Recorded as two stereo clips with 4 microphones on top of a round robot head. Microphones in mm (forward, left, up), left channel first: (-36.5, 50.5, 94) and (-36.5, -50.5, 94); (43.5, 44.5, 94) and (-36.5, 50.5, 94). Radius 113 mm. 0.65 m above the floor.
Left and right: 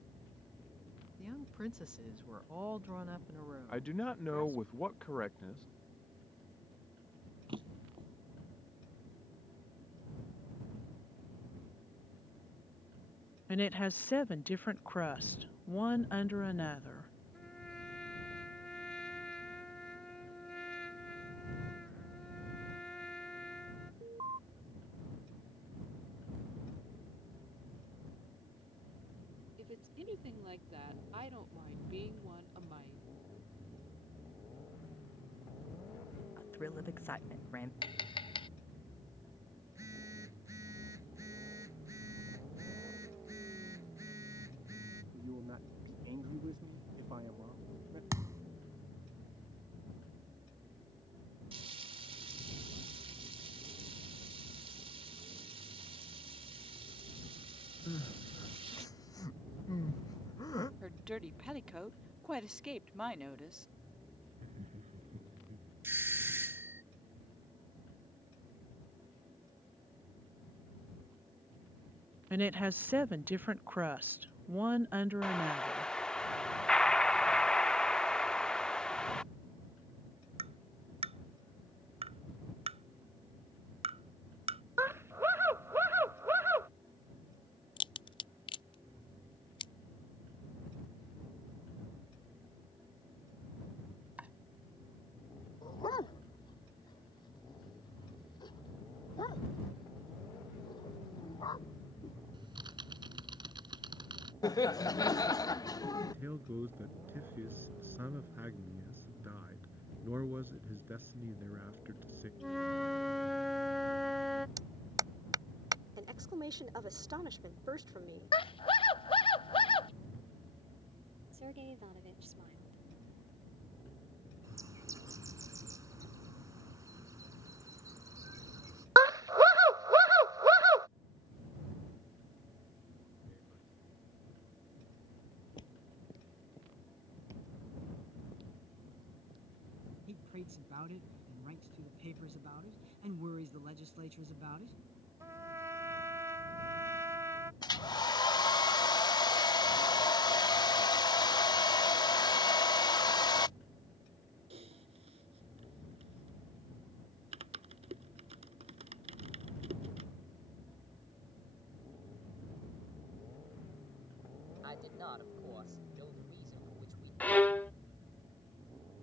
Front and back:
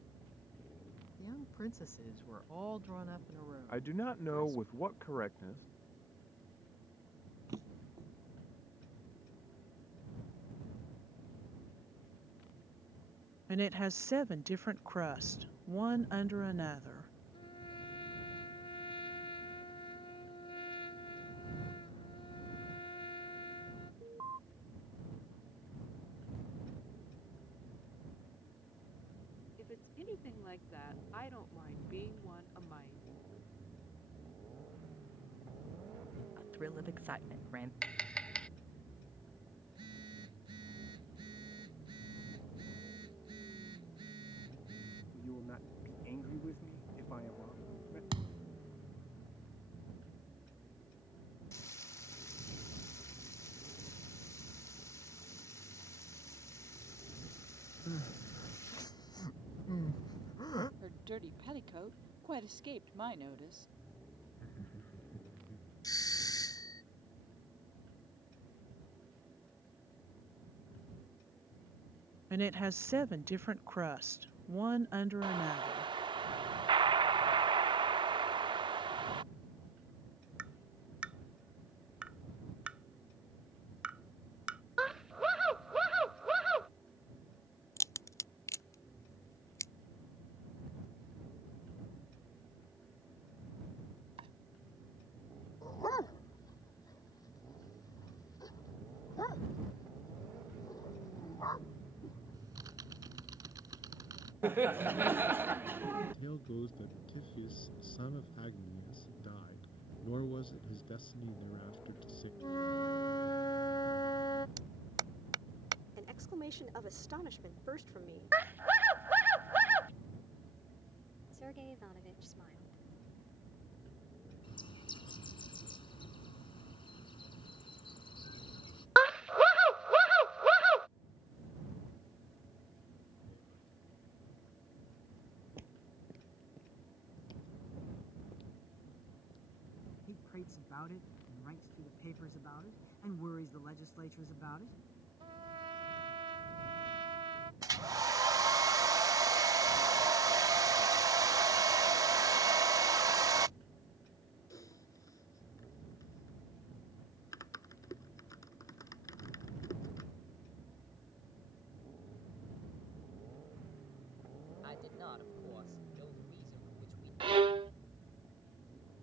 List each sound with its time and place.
1.2 s a woman speaking: straight ahead; by 4.7 s 165° right
3.7 s a man speaking: 15° left
7.5 s a drawer: 130° right
13.5 s a woman speaking: 150° left
17.3 s a trumpet: 5° left
24.0 s an alarm: 125° right
29.6 s a woman speaking: 70° right
36.4 s a man speaking: 135° left
37.8 s tapping: 70° left
39.6 s a phone buzzing: 150° right
45.1 s a man speaking: 60° right
48.1 s a thud: 150° right
51.5 s frying: 60° right
57.9 s crying: 30° left
60.8 s a woman speaking: 175° right
64.4 s laughter: 75° right
65.8 s a doorbell: 25° right
72.3 s a woman speaking: 150° right
75.2 s an explosion: 175° left
80.4 s tapping: 105° right
84.8 s a scream: 110° right
87.8 s a crack: 45° left
94.2 s chopping: 165° right
95.6 s a dog barking: 35° left
102.3 s typing on a keyboard: 135° right
104.4 s laughter: 125° left
106.0 s a man speaking: 20° right
112.4 s a flute: straight ahead
114.6 s a clap: 145° right
116.0 s a woman speaking: 140° right
118.3 s a scream: 110° left
121.3 s a woman speaking: 100° right
124.4 s a bird: 25° right
129.0 s a scream: 115° right
133.3 s tearing paper: straight ahead
135.6 s footsteps: 120° left; by 140.0 s 40° right
140.1 s a man speaking: 65° right
145.2 s a trumpet: 155° right
147.6 s a hair dryer: 135° left
154.5 s typing on a keyboard: 60° right
164.6 s a man speaking: 140° right
167.2 s a violin: 165° left